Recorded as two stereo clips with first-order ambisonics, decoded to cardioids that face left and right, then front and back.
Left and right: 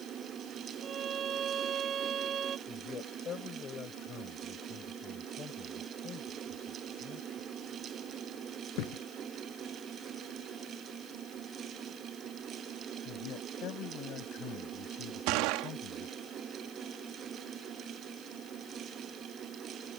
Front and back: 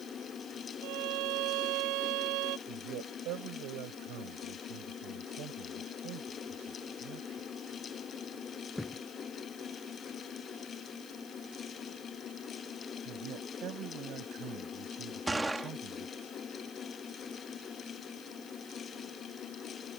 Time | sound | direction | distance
0.8 | a violin | 150° right | ?
2.7 | a man speaking | 155° left | ?
8.8 | a thud | 85° left | ?
13.1 | a man speaking | 135° left | ?
15.3 | a gunshot | 100° right | ?